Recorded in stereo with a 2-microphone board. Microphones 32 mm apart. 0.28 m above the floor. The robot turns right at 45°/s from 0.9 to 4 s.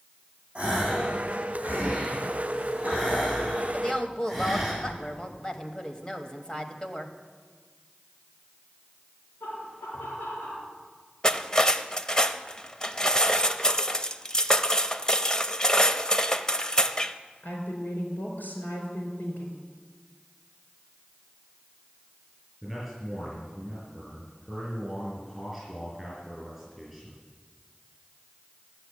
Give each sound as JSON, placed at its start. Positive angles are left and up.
{"t": 0.6, "sound": "a gasp", "azimuth_deg": -135, "distance_m": 7.5}
{"t": 3.7, "sound": "a woman speaking", "side_deg": 30, "distance_m": 1.2}
{"t": 9.4, "sound": "laughter", "side_deg": 70, "distance_m": 4.0}
{"t": 11.2, "sound": "cutlery clinking", "side_deg": 25, "distance_m": 0.6}
{"t": 17.4, "sound": "a woman speaking", "side_deg": 70, "distance_m": 4.5}
{"t": 22.6, "sound": "a man speaking", "side_deg": 0, "distance_m": 5.5}